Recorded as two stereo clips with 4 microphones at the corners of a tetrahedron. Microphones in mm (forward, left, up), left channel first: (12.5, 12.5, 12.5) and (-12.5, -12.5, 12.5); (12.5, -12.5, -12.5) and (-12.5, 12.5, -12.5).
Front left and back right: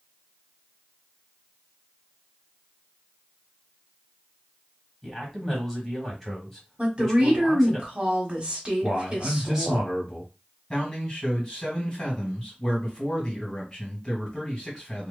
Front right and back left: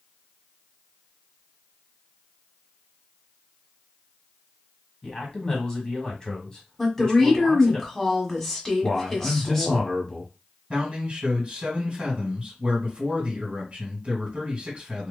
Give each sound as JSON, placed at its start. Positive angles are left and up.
{"t": 5.0, "sound": "a man speaking", "azimuth_deg": -40, "distance_m": 1.2}
{"t": 6.8, "sound": "a woman speaking", "azimuth_deg": -125, "distance_m": 1.1}
{"t": 8.8, "sound": "a man speaking", "azimuth_deg": -120, "distance_m": 1.2}
{"t": 10.7, "sound": "a man speaking", "azimuth_deg": 95, "distance_m": 1.8}